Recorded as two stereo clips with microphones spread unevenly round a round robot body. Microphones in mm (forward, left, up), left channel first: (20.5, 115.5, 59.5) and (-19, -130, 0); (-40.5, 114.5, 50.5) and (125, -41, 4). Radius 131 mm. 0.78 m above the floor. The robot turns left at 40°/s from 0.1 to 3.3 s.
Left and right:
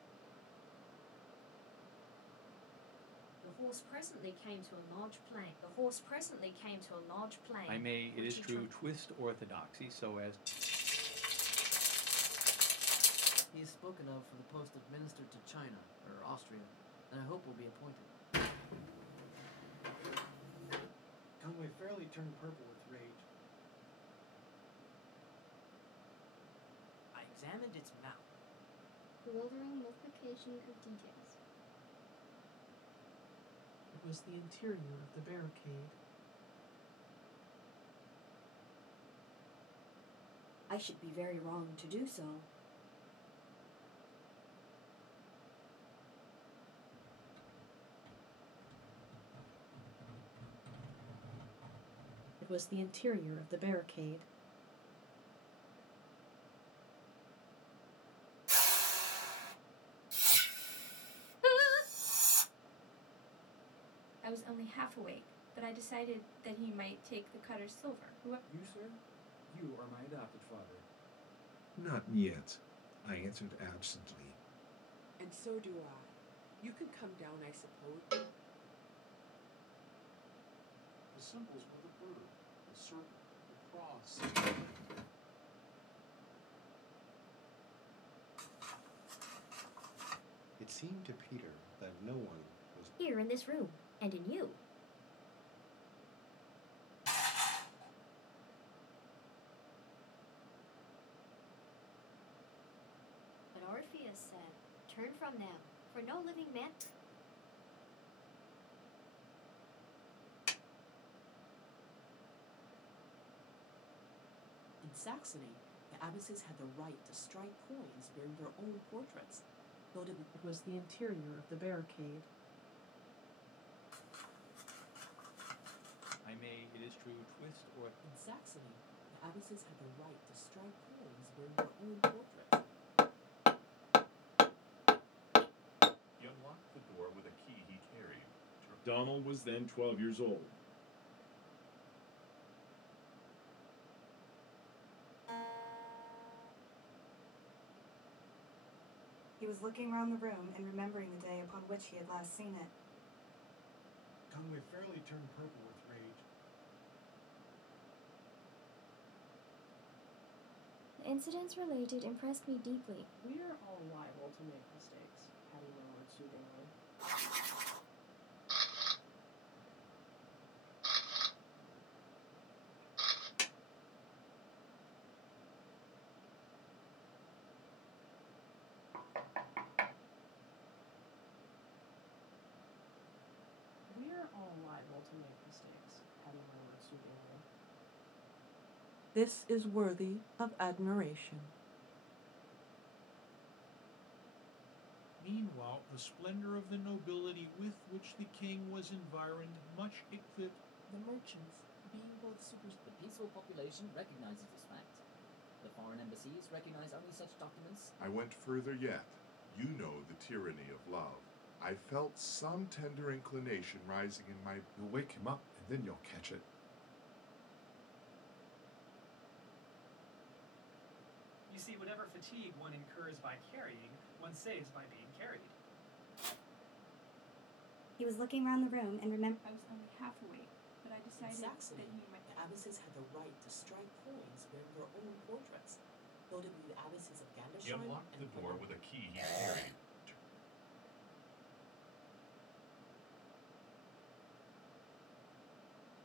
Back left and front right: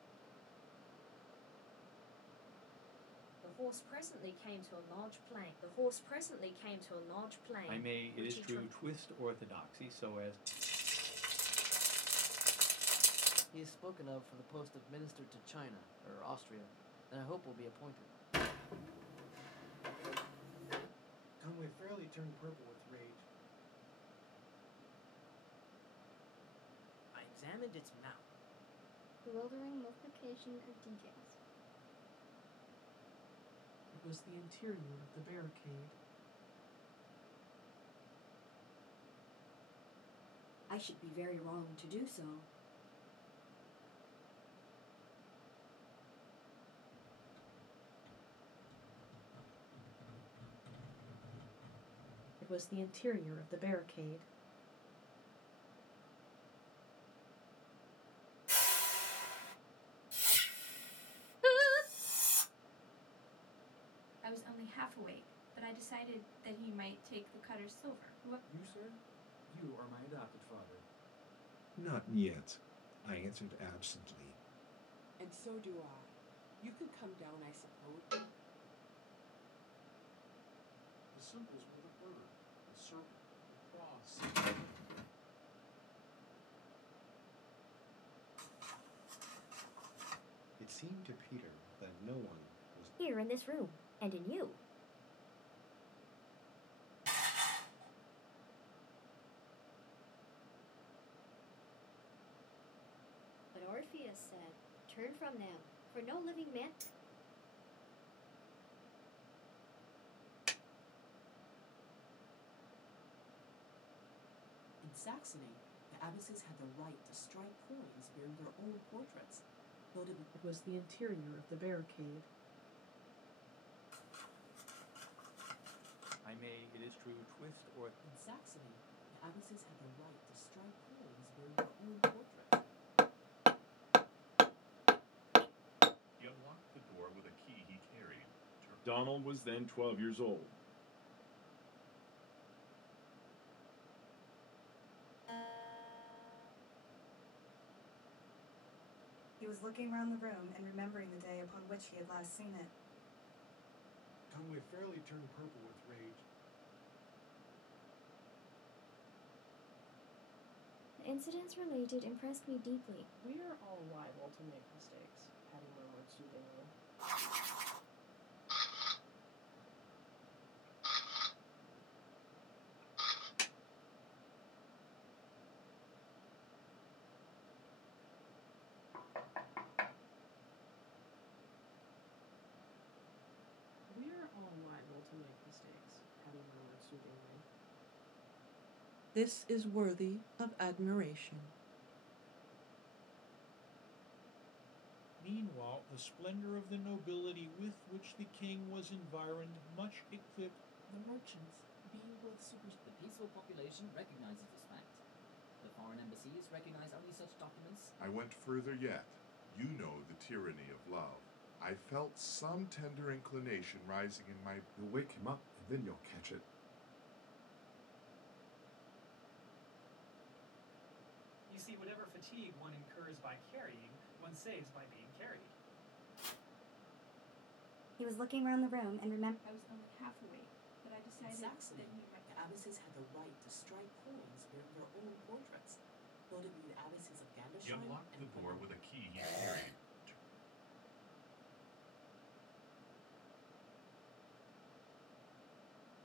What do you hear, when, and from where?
3.4 s a man speaking: 55° left, 1.3 m
5.6 s a man speaking: 90° left, 0.9 m
7.7 s a man speaking: 75° right, 0.6 m
10.5 s frying: 40° left, 1.0 m
13.5 s a man speaking: 40° left, 0.7 m
18.3 s a sliding door: 55° left, 0.7 m
21.4 s a man speaking: 20° right, 1.2 m
27.1 s a man speaking: 105° left, 0.7 m
29.2 s a woman speaking: 40° left, 0.5 m
33.9 s a woman speaking: 65° left, 1.3 m
40.7 s a woman speaking: 170° right, 0.9 m
46.9 s cutlery clinking: 170° right, 1.2 m
52.4 s a woman speaking: 125° right, 0.5 m
58.5 s a whoosh: 130° right, 1.2 m
61.4 s singing: 50° left, 0.5 m
64.2 s a woman speaking: 65° right, 1.6 m
68.5 s a man speaking: 140° left, 0.9 m
71.8 s a man speaking: 100° left, 0.6 m
75.2 s a woman speaking: 80° right, 0.8 m
78.1 s a cowbell: 75° right, 1.2 m
81.1 s a man speaking: 160° right, 1.2 m
84.2 s a rattle: 170° left, 1.0 m
88.4 s scissors: 20° right, 1.3 m
90.6 s a man speaking: 70° right, 0.7 m
93.0 s a woman speaking: 40° left, 0.5 m
97.1 s dishes clattering: 15° left, 1.4 m
103.5 s a woman speaking: 80° left, 0.8 m
106.8 s keys jangling: 15° left, 1.4 m
110.5 s a clap: 40° left, 1.0 m
114.8 s a woman speaking: 175° right, 0.9 m
120.3 s a woman speaking: 15° right, 1.3 m
123.9 s scissors: 75° left, 0.9 m
126.2 s a man speaking: 20° left, 0.6 m
128.0 s a woman speaking: 150° right, 0.7 m
131.6 s hammering: 15° left, 0.6 m
136.2 s a man speaking: 5° right, 1.2 m
138.8 s a man speaking: 40° left, 0.6 m
145.3 s a guitar: 100° left, 1.5 m
149.4 s a woman speaking: 165° right, 1.2 m
154.3 s a man speaking: 95° left, 1.2 m
161.0 s a woman speaking: 155° right, 0.6 m
163.2 s a woman speaking: 10° left, 0.9 m
167.0 s writing: 45° right, 0.7 m
168.5 s a camera shutter: 175° right, 1.1 m
173.4 s a clap: 110° left, 1.4 m
178.9 s knocking: 140° right, 0.7 m
183.9 s a woman speaking: 30° right, 1.2 m
189.2 s a woman speaking: 35° right, 0.5 m
195.2 s a man speaking: 80° left, 0.7 m
200.9 s a woman speaking: 40° right, 1.3 m
202.8 s a man speaking: 165° left, 0.5 m
208.0 s a man speaking: 115° left, 0.7 m
214.8 s a man speaking: 45° right, 0.8 m
221.5 s a man speaking: 70° right, 1.3 m
226.2 s chopping: 155° right, 1.3 m
228.0 s a woman speaking: 10° left, 0.7 m
229.4 s a woman speaking: 170° right, 1.5 m
231.2 s a woman speaking: 55° right, 1.4 m
237.6 s a man speaking: 65° right, 1.5 m
239.2 s a squeak: 170° right, 1.3 m